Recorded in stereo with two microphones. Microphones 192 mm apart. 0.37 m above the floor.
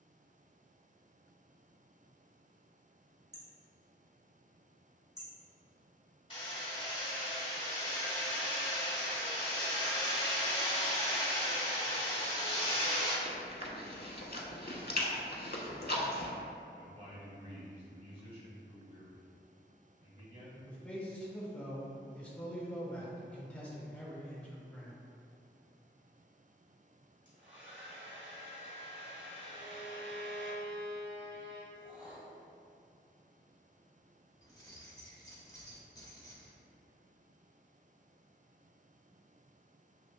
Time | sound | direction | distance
3.3 | hammering | 20° right (ahead or behind) | 0.7 m
6.3 | hammering | 25° left (ahead or behind) | 1.5 m
13.2 | chewing | 55° left (ahead or behind) | 0.7 m
16.8 | a man speaking | 30° right (ahead or behind) | 1.5 m
20.7 | a man speaking | 5° left (ahead or behind) | 0.9 m
27.2 | a hair dryer | 75° right (ahead or behind) | 1.4 m
29.5 | a violin | 75° right (ahead or behind) | 1.1 m
31.7 | a whoosh | 5° right (ahead or behind) | 1.3 m
34.4 | keys jangling | 20° left (ahead or behind) | 1.1 m